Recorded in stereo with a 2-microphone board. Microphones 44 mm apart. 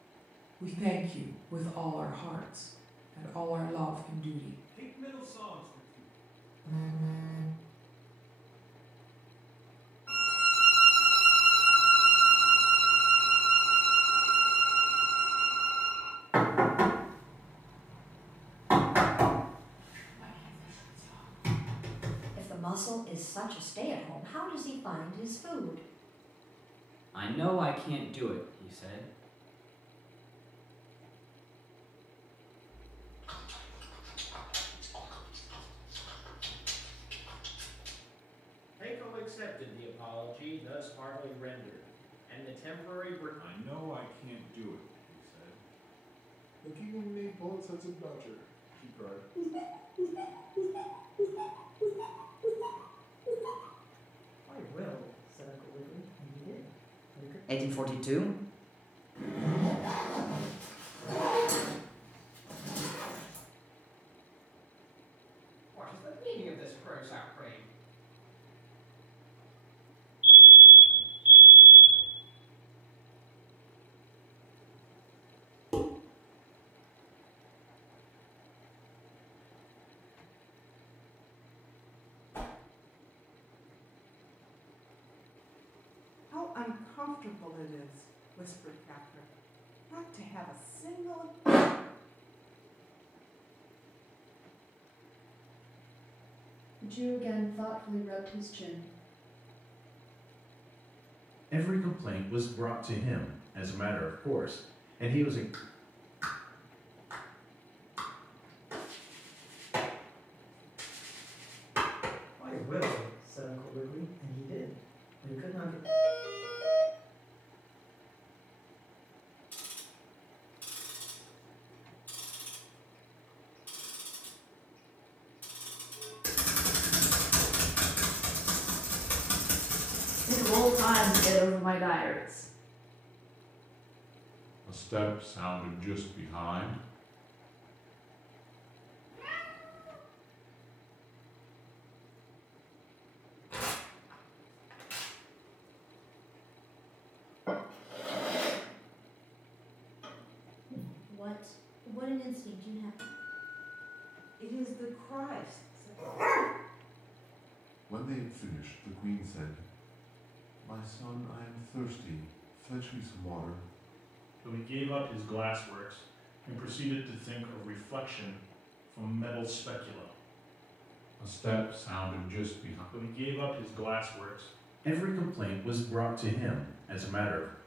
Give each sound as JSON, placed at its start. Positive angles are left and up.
{"t": 0.6, "sound": "a woman speaking", "side_deg": -50, "distance_m": 0.8}
{"t": 4.7, "sound": "a man speaking", "side_deg": 55, "distance_m": 1.2}
{"t": 6.7, "sound": "a phone buzzing", "side_deg": 70, "distance_m": 0.6}
{"t": 10.1, "sound": "a violin", "side_deg": 65, "distance_m": 1.5}
{"t": 16.3, "sound": "knocking", "side_deg": -65, "distance_m": 1.2}
{"t": 22.4, "sound": "a woman speaking", "side_deg": 40, "distance_m": 0.9}
{"t": 27.1, "sound": "a man speaking", "side_deg": 5, "distance_m": 0.7}
{"t": 32.7, "sound": "chewing", "side_deg": 40, "distance_m": 1.7}
{"t": 38.8, "sound": "a man speaking", "side_deg": 85, "distance_m": 1.3}
{"t": 43.4, "sound": "a man speaking", "side_deg": -70, "distance_m": 0.7}
{"t": 46.6, "sound": "a man speaking", "side_deg": 75, "distance_m": 0.6}
{"t": 49.4, "sound": "laughter", "side_deg": 65, "distance_m": 0.9}
{"t": 54.5, "sound": "a man speaking", "side_deg": 35, "distance_m": 0.5}
{"t": 57.5, "sound": "a man speaking", "side_deg": 20, "distance_m": 0.5}
{"t": 59.1, "sound": "a zipper", "side_deg": 35, "distance_m": 0.9}
{"t": 65.8, "sound": "a man speaking", "side_deg": 55, "distance_m": 1.7}
{"t": 70.2, "sound": "a fire alarm", "side_deg": -45, "distance_m": 1.4}
{"t": 75.7, "sound": "dishes clattering", "side_deg": 0, "distance_m": 0.7}
{"t": 82.3, "sound": "a whoosh", "side_deg": 65, "distance_m": 0.8}
{"t": 86.3, "sound": "a woman speaking", "side_deg": 50, "distance_m": 0.6}
{"t": 91.5, "sound": "a thud", "side_deg": 10, "distance_m": 0.8}
{"t": 96.8, "sound": "a woman speaking", "side_deg": 50, "distance_m": 0.9}
{"t": 101.5, "sound": "a man speaking", "side_deg": -60, "distance_m": 1.0}
{"t": 105.5, "sound": "a clap", "side_deg": -75, "distance_m": 1.0}
{"t": 112.4, "sound": "a man speaking", "side_deg": 75, "distance_m": 1.4}
{"t": 115.8, "sound": "a doorbell", "side_deg": 30, "distance_m": 1.5}
{"t": 119.5, "sound": "ticking", "side_deg": 50, "distance_m": 1.6}
{"t": 126.2, "sound": "typing on a keyboard", "side_deg": 40, "distance_m": 0.8}
{"t": 130.3, "sound": "a woman speaking", "side_deg": 70, "distance_m": 1.3}
{"t": 134.7, "sound": "a man speaking", "side_deg": 15, "distance_m": 0.8}
{"t": 139.1, "sound": "a cat meowing", "side_deg": -20, "distance_m": 0.8}
{"t": 143.5, "sound": "tearing paper", "side_deg": 45, "distance_m": 0.6}
{"t": 147.5, "sound": "a drawer", "side_deg": 25, "distance_m": 1.4}
{"t": 151.1, "sound": "a woman speaking", "side_deg": 55, "distance_m": 1.0}
{"t": 153.0, "sound": "a guitar", "side_deg": 5, "distance_m": 1.2}
{"t": 154.4, "sound": "a woman speaking", "side_deg": 60, "distance_m": 1.6}
{"t": 156.0, "sound": "a dog barking", "side_deg": 0, "distance_m": 0.8}
{"t": 157.9, "sound": "a man speaking", "side_deg": 70, "distance_m": 0.8}
{"t": 164.4, "sound": "a man speaking", "side_deg": -65, "distance_m": 0.9}
{"t": 171.2, "sound": "a man speaking", "side_deg": 50, "distance_m": 1.5}
{"t": 172.9, "sound": "a man speaking", "side_deg": 70, "distance_m": 1.2}
{"t": 174.8, "sound": "a man speaking", "side_deg": -50, "distance_m": 0.8}